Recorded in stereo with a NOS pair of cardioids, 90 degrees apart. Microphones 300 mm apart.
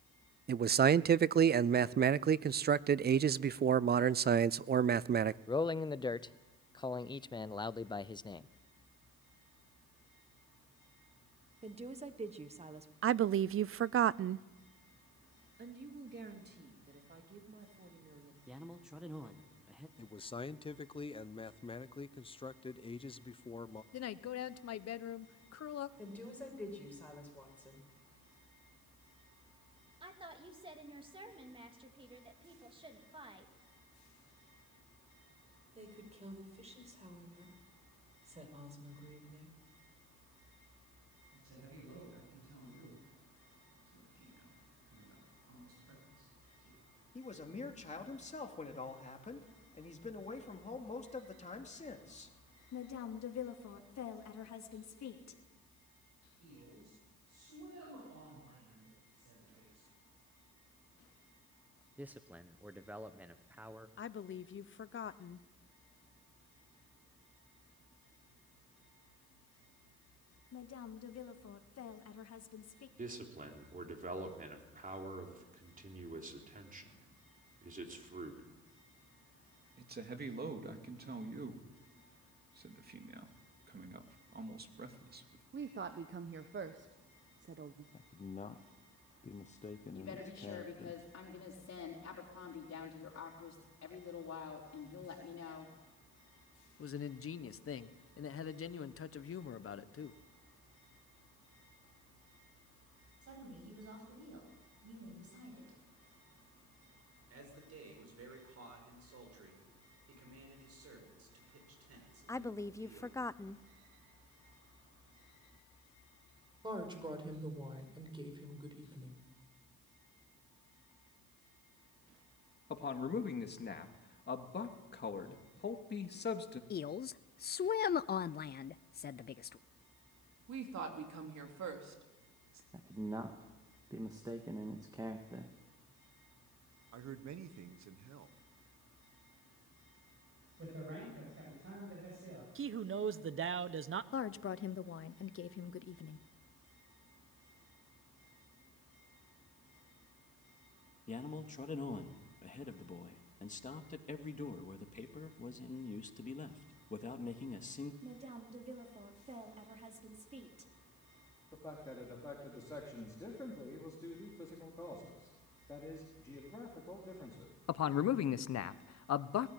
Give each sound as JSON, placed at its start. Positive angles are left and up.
{"t": 0.5, "sound": "a man speaking", "azimuth_deg": -35, "distance_m": 0.5}
{"t": 5.5, "sound": "a man speaking", "azimuth_deg": 15, "distance_m": 0.6}
{"t": 11.6, "sound": "a woman speaking", "azimuth_deg": -20, "distance_m": 1.6}
{"t": 13.0, "sound": "a woman speaking", "azimuth_deg": -50, "distance_m": 0.6}
{"t": 15.6, "sound": "a woman speaking", "azimuth_deg": -35, "distance_m": 3.5}
{"t": 18.5, "sound": "a man speaking", "azimuth_deg": 0, "distance_m": 1.6}
{"t": 20.0, "sound": "a man speaking", "azimuth_deg": 20, "distance_m": 0.8}
{"t": 23.9, "sound": "a woman speaking", "azimuth_deg": 60, "distance_m": 1.0}
{"t": 26.0, "sound": "a woman speaking", "azimuth_deg": 5, "distance_m": 8.0}
{"t": 30.0, "sound": "a woman speaking", "azimuth_deg": -15, "distance_m": 3.0}
{"t": 35.8, "sound": "a woman speaking", "azimuth_deg": -20, "distance_m": 6.0}
{"t": 41.3, "sound": "a man speaking", "azimuth_deg": -50, "distance_m": 9.0}
{"t": 47.1, "sound": "a man speaking", "azimuth_deg": 25, "distance_m": 3.0}
{"t": 52.7, "sound": "a woman speaking", "azimuth_deg": 65, "distance_m": 3.0}
{"t": 56.4, "sound": "a woman speaking", "azimuth_deg": -60, "distance_m": 9.0}
{"t": 62.0, "sound": "a man speaking", "azimuth_deg": -5, "distance_m": 1.0}
{"t": 64.0, "sound": "a woman speaking", "azimuth_deg": 40, "distance_m": 1.0}
{"t": 70.5, "sound": "a woman speaking", "azimuth_deg": 55, "distance_m": 2.0}
{"t": 73.0, "sound": "a man speaking", "azimuth_deg": -30, "distance_m": 4.0}
{"t": 79.8, "sound": "a man speaking", "azimuth_deg": -30, "distance_m": 3.0}
{"t": 85.5, "sound": "a woman speaking", "azimuth_deg": -40, "distance_m": 1.3}
{"t": 87.9, "sound": "a man speaking", "azimuth_deg": 25, "distance_m": 1.0}
{"t": 89.9, "sound": "a woman speaking", "azimuth_deg": 55, "distance_m": 4.5}
{"t": 96.8, "sound": "a man speaking", "azimuth_deg": 45, "distance_m": 1.3}
{"t": 103.2, "sound": "a woman speaking", "azimuth_deg": -50, "distance_m": 10.0}
{"t": 107.3, "sound": "a man speaking", "azimuth_deg": -55, "distance_m": 7.5}
{"t": 112.3, "sound": "a woman speaking", "azimuth_deg": 10, "distance_m": 0.7}
{"t": 116.6, "sound": "a woman speaking", "azimuth_deg": -15, "distance_m": 5.5}
{"t": 122.7, "sound": "a man speaking", "azimuth_deg": 35, "distance_m": 2.5}
{"t": 126.7, "sound": "a woman speaking", "azimuth_deg": 35, "distance_m": 0.5}
{"t": 130.5, "sound": "a woman speaking", "azimuth_deg": -65, "distance_m": 3.5}
{"t": 132.7, "sound": "a man speaking", "azimuth_deg": -15, "distance_m": 1.7}
{"t": 136.9, "sound": "a man speaking", "azimuth_deg": -65, "distance_m": 1.5}
{"t": 140.6, "sound": "a man speaking", "azimuth_deg": -45, "distance_m": 8.5}
{"t": 142.6, "sound": "a man speaking", "azimuth_deg": -45, "distance_m": 1.1}
{"t": 144.1, "sound": "a woman speaking", "azimuth_deg": 45, "distance_m": 1.1}
{"t": 151.1, "sound": "a man speaking", "azimuth_deg": 25, "distance_m": 2.0}
{"t": 158.0, "sound": "a woman speaking", "azimuth_deg": -20, "distance_m": 4.0}
{"t": 161.5, "sound": "a man speaking", "azimuth_deg": 10, "distance_m": 4.0}
{"t": 167.7, "sound": "a man speaking", "azimuth_deg": 60, "distance_m": 1.0}